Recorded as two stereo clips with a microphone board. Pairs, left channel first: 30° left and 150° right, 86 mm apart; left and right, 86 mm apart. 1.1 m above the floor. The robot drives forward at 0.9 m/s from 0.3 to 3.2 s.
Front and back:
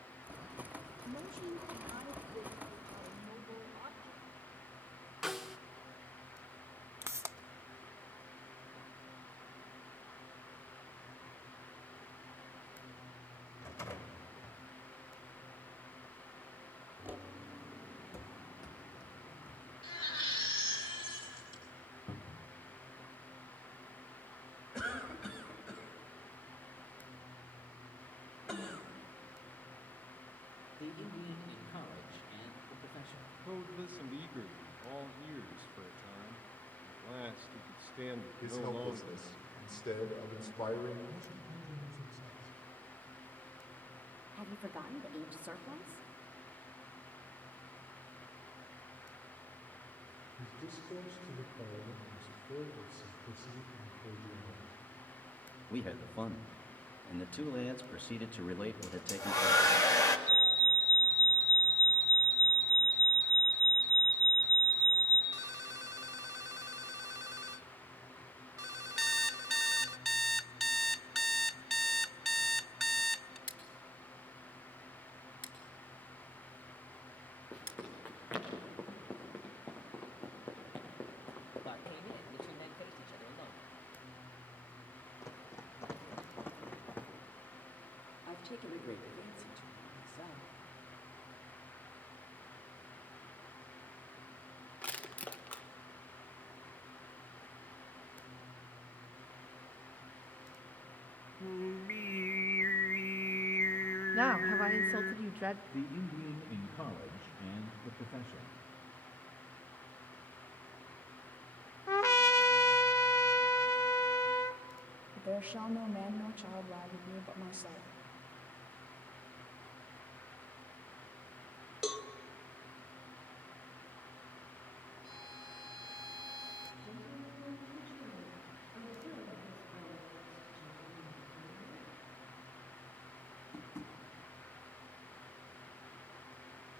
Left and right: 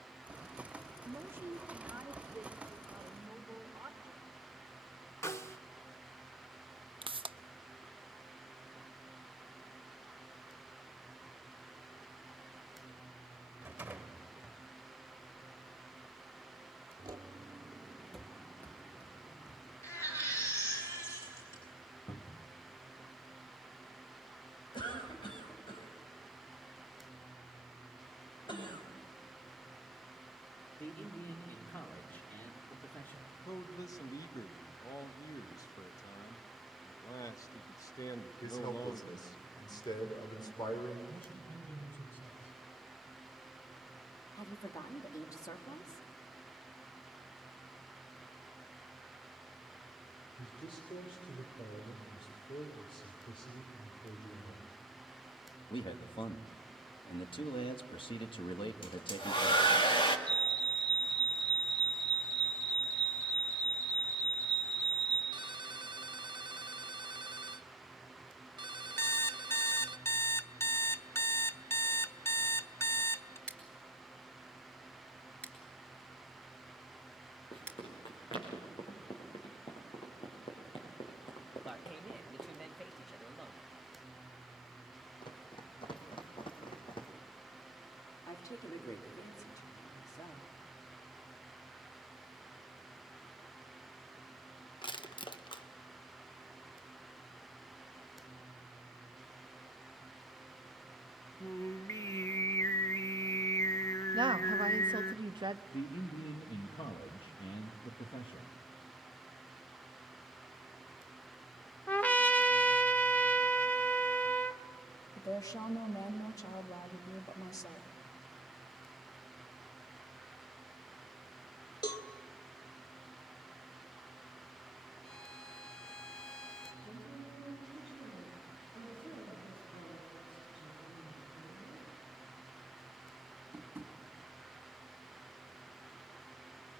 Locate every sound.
1.1 s a woman speaking: 150° right, 1.4 m; by 4.2 s 165° right, 3.5 m
5.2 s a snare drum: 125° left, 0.8 m
7.0 s a pop: 90° right, 0.6 m
13.6 s a rattle: 20° right, 2 m
17.0 s footsteps: 95° right, 1.5 m; by 19.7 s 35° left, 2.5 m
19.8 s a baby crying: 35° left, 7 m
22.1 s a cupboard door: 55° left, 1.0 m
24.7 s a cough: 115° left, 5.5 m
30.8 s a man speaking: 20° left, 3 m
33.5 s a man speaking: 140° left, 1.2 m
38.4 s a man speaking: 55° left, 3 m
41.1 s a man speaking: 155° left, 6 m
44.4 s a woman speaking: 140° left, 2 m
50.4 s a man speaking: 95° left, 3 m
55.7 s a man speaking: 100° left, 1.5 m
58.8 s a hair dryer: 75° left, 2.5 m
60.3 s a fire alarm: 170° left, 3 m
65.3 s a ringtone: 105° right, 0.8 m
69.0 s an alarm clock: 115° left, 0.6 m
73.5 s scissors: 15° left, 3 m
77.5 s running footsteps: 105° left, 5.5 m; by 82.5 s 60° left, 5 m
81.6 s a man speaking: straight ahead, 1.3 m
85.2 s running footsteps: 75° left, 2.5 m; by 87.1 s 100° left, 3.5 m
88.3 s a woman speaking: 40° left, 2.5 m
94.8 s crushing: 100° left, 0.9 m
101.4 s singing: 65° left, 0.6 m
104.1 s a woman speaking: 80° right, 0.9 m
105.7 s a man speaking: 90° left, 1.3 m
111.9 s a trumpet: 35° left, 0.8 m
115.2 s a woman speaking: 140° left, 1.6 m
121.8 s a cowbell: 125° left, 1.9 m
125.0 s a violin: 175° left, 3 m
126.8 s a woman speaking: 105° left, 9.5 m
133.5 s tapping: 20° right, 2.5 m